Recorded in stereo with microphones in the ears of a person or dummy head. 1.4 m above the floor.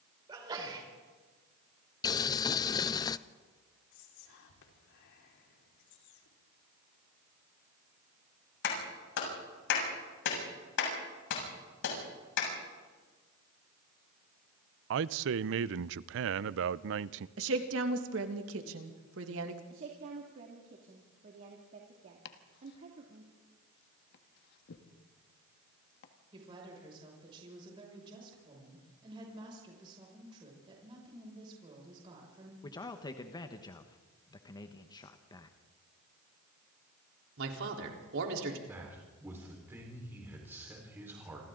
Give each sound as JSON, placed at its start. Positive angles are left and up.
{"t": 0.3, "sound": "a sneeze", "side_deg": -25, "distance_m": 6.0}
{"t": 2.0, "sound": "boiling", "side_deg": 20, "distance_m": 0.5}
{"t": 3.9, "sound": "whispering", "side_deg": 65, "distance_m": 5.0}
{"t": 8.6, "sound": "a clap", "side_deg": 75, "distance_m": 7.0}
{"t": 14.9, "sound": "a man speaking", "side_deg": -80, "distance_m": 0.6}
{"t": 17.4, "sound": "a woman speaking", "side_deg": -80, "distance_m": 2.5}
{"t": 19.7, "sound": "a woman speaking", "side_deg": -50, "distance_m": 2.5}
{"t": 22.2, "sound": "chopping", "side_deg": 60, "distance_m": 1.6}
{"t": 26.3, "sound": "a woman speaking", "side_deg": -30, "distance_m": 6.0}
{"t": 32.6, "sound": "a man speaking", "side_deg": 15, "distance_m": 1.1}
{"t": 37.4, "sound": "a man speaking", "side_deg": -80, "distance_m": 4.0}
{"t": 38.7, "sound": "a man speaking", "side_deg": -20, "distance_m": 4.5}